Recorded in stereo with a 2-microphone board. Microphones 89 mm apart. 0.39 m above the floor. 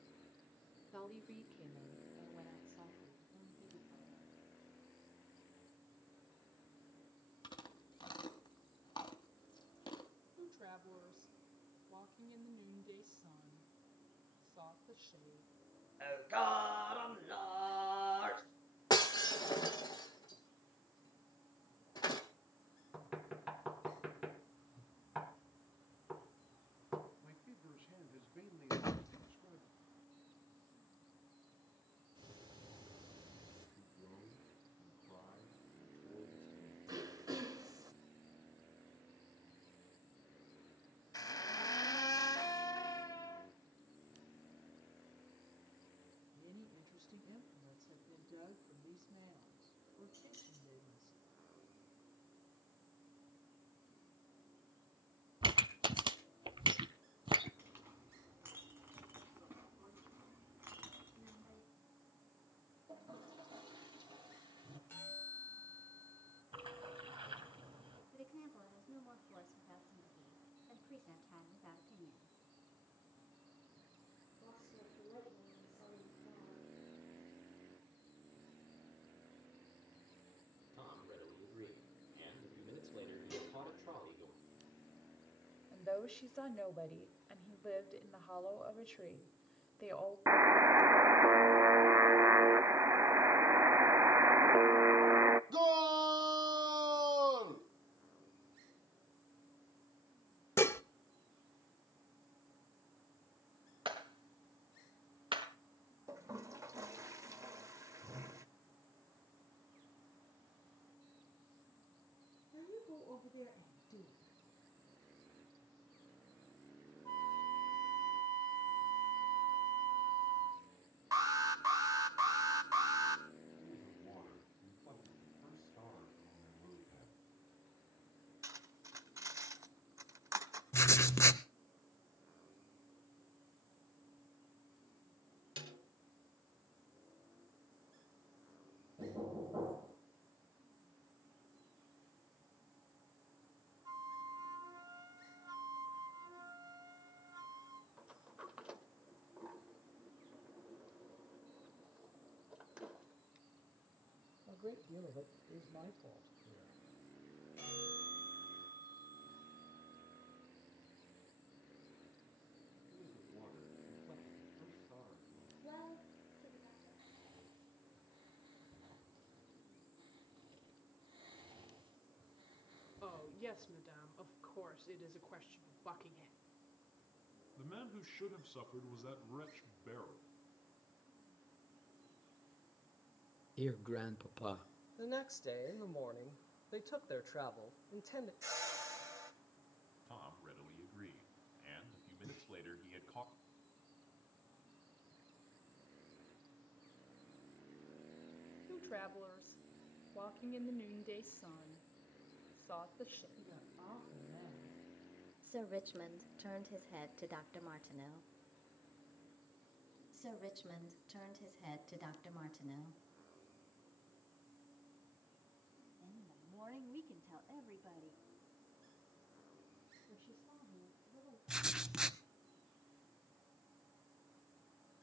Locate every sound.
0.9 s a woman speaking: 10° left (ahead or behind), 1.4 m; by 4.4 s 30° right (ahead or behind), 5.5 m
7.4 s chewing: 60° left (ahead or behind), 1.9 m
10.4 s a woman speaking: 60° right (ahead or behind), 2 m
16.0 s singing: 20° right (ahead or behind), 4.5 m
18.9 s breaking glass: 50° left (ahead or behind), 1.7 m
22.9 s knocking: 5° right (ahead or behind), 2.5 m
27.2 s a man speaking: 15° right (ahead or behind), 6 m
28.7 s a thud: 40° left (ahead or behind), 0.6 m
32.1 s ticking: 55° right (ahead or behind), 9 m
33.8 s a man speaking: 25° left (ahead or behind), 2.5 m
36.9 s throat clearing: 45° right (ahead or behind), 1.0 m
41.1 s a squeak: 45° left (ahead or behind), 0.6 m
46.3 s a woman speaking: 45° right (ahead or behind), 3.5 m
50.1 s keys jangling: 35° right (ahead or behind), 7.5 m
55.4 s a pop: 70° right (ahead or behind), 0.8 m
57.6 s a clink: 25° right (ahead or behind), 2.5 m
62.9 s a toilet flushing: 60° right (ahead or behind), 4.5 m
64.9 s a bell: 25° left (ahead or behind), 1.3 m
66.5 s a splash: 75° right (ahead or behind), 3.5 m
68.1 s a woman speaking: 5° left (ahead or behind), 5 m
74.4 s a woman speaking: 40° left (ahead or behind), 8.5 m
80.7 s a man speaking: 40° right (ahead or behind), 9 m
83.3 s dishes clattering: centre (ahead or behind), 7 m
85.7 s a woman speaking: 5° left (ahead or behind), 2 m
90.3 s a buzzer: 35° right (ahead or behind), 0.5 m
95.5 s a shout: 55° right (ahead or behind), 2 m
100.6 s dishes clattering: 30° left (ahead or behind), 0.6 m
103.8 s a clap: 75° right (ahead or behind), 3.5 m
106.1 s a toilet flushing: 35° right (ahead or behind), 0.8 m
112.5 s a woman speaking: 50° left (ahead or behind), 8 m
117.0 s a flute: 30° left (ahead or behind), 3.5 m
121.1 s an alarm: 40° right (ahead or behind), 1.9 m
123.6 s a man speaking: 40° left (ahead or behind), 7.5 m
128.4 s cutlery clinking: 35° right (ahead or behind), 0.7 m
130.7 s writing: 35° left (ahead or behind), 0.7 m
135.6 s a snare drum: 75° right (ahead or behind), 5 m
139.0 s knocking: 55° right (ahead or behind), 5.5 m
143.8 s a flute: 45° right (ahead or behind), 0.8 m
148.0 s a sliding door: 10° right (ahead or behind), 1.4 m
154.5 s a man speaking: 50° right (ahead or behind), 1.7 m
157.6 s a bell: 25° left (ahead or behind), 6.5 m
162.9 s a man speaking: 5° right (ahead or behind), 4.5 m
165.6 s a woman speaking: 50° left (ahead or behind), 7 m
167.0 s whispering: 70° right (ahead or behind), 3 m
173.0 s a woman speaking: 10° left (ahead or behind), 1.5 m
177.6 s a man speaking: 5° right (ahead or behind), 3.5 m
183.6 s a man speaking: 10° left (ahead or behind), 0.8 m
185.0 s a man speaking: 40° left (ahead or behind), 1.2 m
188.4 s a whoosh: 35° right (ahead or behind), 1.9 m
190.1 s a man speaking: 10° right (ahead or behind), 2.5 m
192.2 s a clunk: 45° left (ahead or behind), 9 m
198.7 s a woman speaking: 20° left (ahead or behind), 1.4 m
203.4 s a woman speaking: 55° right (ahead or behind), 2.5 m
205.4 s a woman speaking: 20° right (ahead or behind), 1.1 m
210.1 s a woman speaking: 5° right (ahead or behind), 3.5 m
216.0 s a woman speaking: 25° right (ahead or behind), 2.5 m
220.1 s a woman speaking: 25° right (ahead or behind), 5 m
221.5 s writing: 10° right (ahead or behind), 0.7 m